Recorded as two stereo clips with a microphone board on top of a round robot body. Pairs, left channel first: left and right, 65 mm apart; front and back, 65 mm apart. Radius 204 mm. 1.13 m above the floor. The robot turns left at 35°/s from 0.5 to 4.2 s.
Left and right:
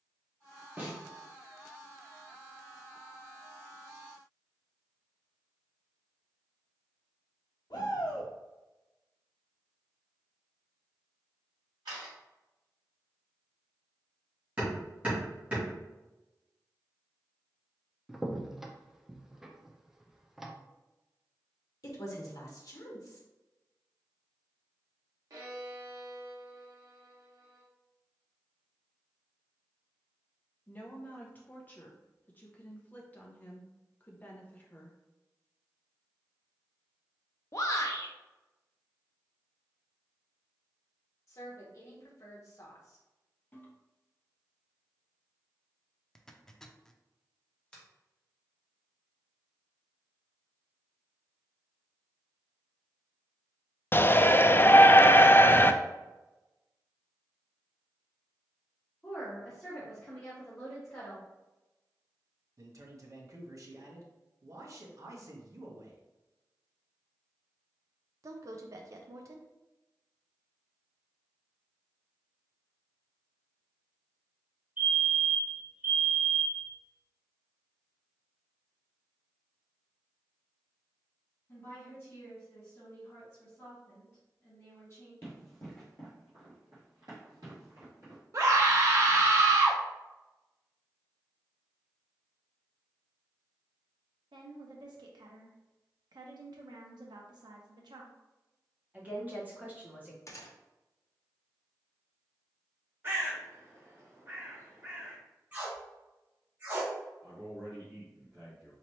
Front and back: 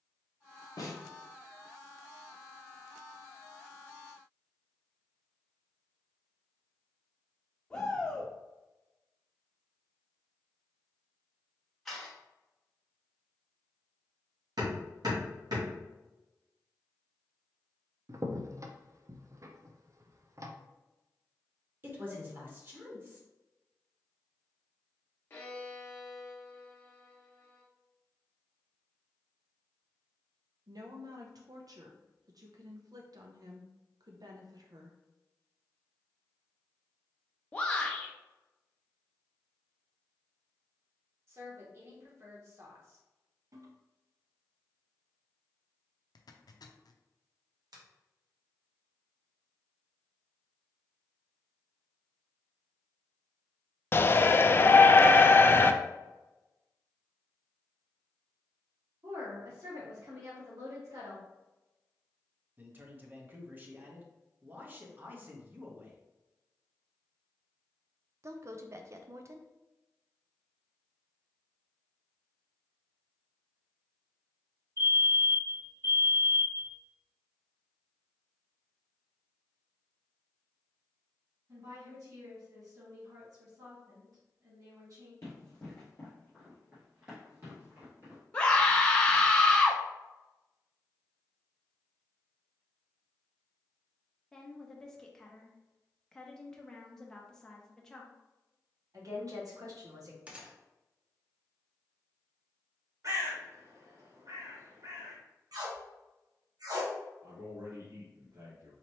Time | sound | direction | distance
0.8 | a snare drum | 25° right | 1.4 m
7.7 | a shout | 65° left | 0.9 m
11.8 | a camera shutter | 85° right | 1.0 m
14.6 | hammering | 165° right | 1.5 m
18.1 | a crack | 175° right | 0.7 m
21.8 | a woman speaking | 125° left | 1.1 m
25.3 | a violin | 55° right | 0.6 m
30.7 | a woman speaking | 155° left | 0.6 m
37.5 | a shout | 65° left | 0.7 m
41.3 | a woman speaking | 130° left | 1.1 m
43.5 | a toilet flushing | 150° left | 0.7 m
46.1 | a zipper | 5° left | 0.6 m
47.7 | a finger snap | 165° left | 1.3 m
53.9 | a shout | 40° left | 0.6 m
59.0 | a woman speaking | 170° left | 1.8 m
62.6 | a man speaking | 120° right | 1.0 m
68.2 | a woman speaking | 135° right | 0.5 m
74.8 | a fire alarm | 150° right | 1.9 m
81.5 | a woman speaking | 145° left | 1.7 m
85.2 | running footsteps | 45° left | 1.3 m
88.3 | a scream | 70° right | 0.9 m
94.3 | a woman speaking | 80° right | 0.8 m
98.9 | a woman speaking | 155° right | 1.7 m
100.3 | a gunshot | 115° left | 1.0 m
103.0 | a bird | 145° right | 1.9 m
105.5 | tape being pulled | 155° right | 1.2 m
107.2 | a man speaking | 165° right | 1.7 m